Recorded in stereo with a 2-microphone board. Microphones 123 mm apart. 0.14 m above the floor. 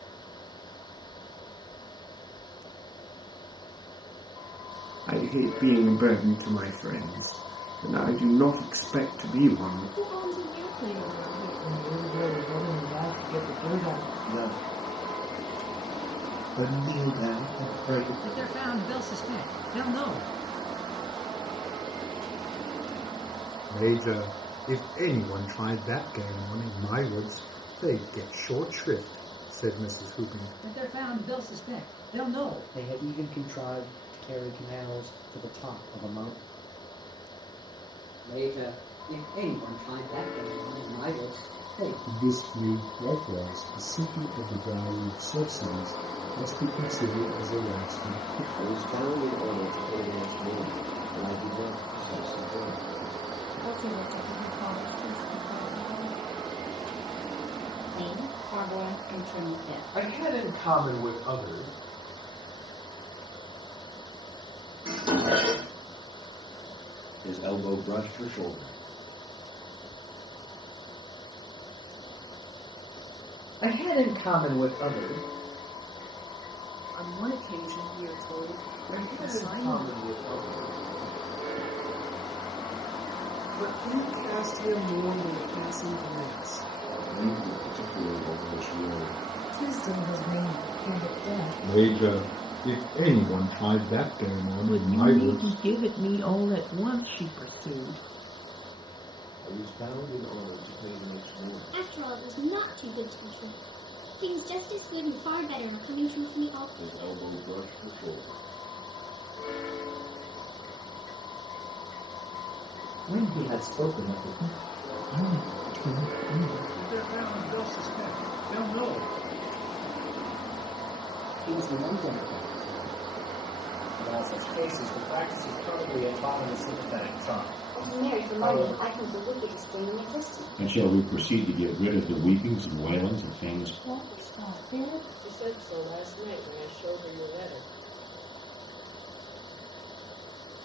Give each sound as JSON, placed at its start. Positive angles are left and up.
{"t": 5.1, "sound": "a man speaking", "side_deg": -20, "distance_m": 1.9}
{"t": 10.0, "sound": "a woman speaking", "side_deg": 25, "distance_m": 1.6}
{"t": 11.6, "sound": "a woman speaking", "side_deg": -10, "distance_m": 1.2}
{"t": 14.3, "sound": "a man speaking", "side_deg": 30, "distance_m": 2.5}
{"t": 18.2, "sound": "a man speaking", "side_deg": 5, "distance_m": 1.4}
{"t": 23.7, "sound": "a man speaking", "side_deg": 25, "distance_m": 1.4}
{"t": 30.6, "sound": "a man speaking", "side_deg": -40, "distance_m": 1.6}
{"t": 32.7, "sound": "a man speaking", "side_deg": 15, "distance_m": 3.0}
{"t": 38.2, "sound": "a man speaking", "side_deg": -25, "distance_m": 4.5}
{"t": 42.1, "sound": "a man speaking", "side_deg": -35, "distance_m": 2.0}
{"t": 48.5, "sound": "a man speaking", "side_deg": -30, "distance_m": 4.5}
{"t": 53.6, "sound": "a woman speaking", "side_deg": -50, "distance_m": 3.0}
{"t": 57.9, "sound": "a woman speaking", "side_deg": -65, "distance_m": 2.5}
{"t": 59.9, "sound": "a man speaking", "side_deg": -30, "distance_m": 5.0}
{"t": 64.8, "sound": "dishes clattering", "side_deg": -40, "distance_m": 3.5}
{"t": 67.2, "sound": "a man speaking", "side_deg": 40, "distance_m": 2.5}
{"t": 73.6, "sound": "a man speaking", "side_deg": 35, "distance_m": 3.0}
{"t": 76.9, "sound": "a woman speaking", "side_deg": 25, "distance_m": 1.6}
{"t": 78.9, "sound": "a man speaking", "side_deg": -30, "distance_m": 3.0}
{"t": 83.6, "sound": "a woman speaking", "side_deg": -25, "distance_m": 1.5}
{"t": 87.0, "sound": "a man speaking", "side_deg": 35, "distance_m": 3.0}
{"t": 89.5, "sound": "a woman speaking", "side_deg": 25, "distance_m": 1.7}
{"t": 91.6, "sound": "a man speaking", "side_deg": 40, "distance_m": 1.6}
{"t": 94.7, "sound": "a woman speaking", "side_deg": 10, "distance_m": 1.2}
{"t": 99.4, "sound": "a man speaking", "side_deg": 35, "distance_m": 3.5}
{"t": 101.7, "sound": "a woman speaking", "side_deg": -45, "distance_m": 1.5}
{"t": 106.8, "sound": "a man speaking", "side_deg": -45, "distance_m": 3.5}
{"t": 113.1, "sound": "a man speaking", "side_deg": -30, "distance_m": 2.5}
{"t": 114.4, "sound": "a man speaking", "side_deg": -65, "distance_m": 3.0}
{"t": 116.8, "sound": "a man speaking", "side_deg": 35, "distance_m": 1.8}
{"t": 121.5, "sound": "a man speaking", "side_deg": -55, "distance_m": 2.5}
{"t": 124.0, "sound": "a man speaking", "side_deg": -25, "distance_m": 5.0}
{"t": 127.8, "sound": "a woman speaking", "side_deg": -30, "distance_m": 5.0}
{"t": 130.6, "sound": "a man speaking", "side_deg": 50, "distance_m": 3.0}
{"t": 133.8, "sound": "a woman speaking", "side_deg": 55, "distance_m": 2.5}
{"t": 135.2, "sound": "a woman speaking", "side_deg": -65, "distance_m": 3.0}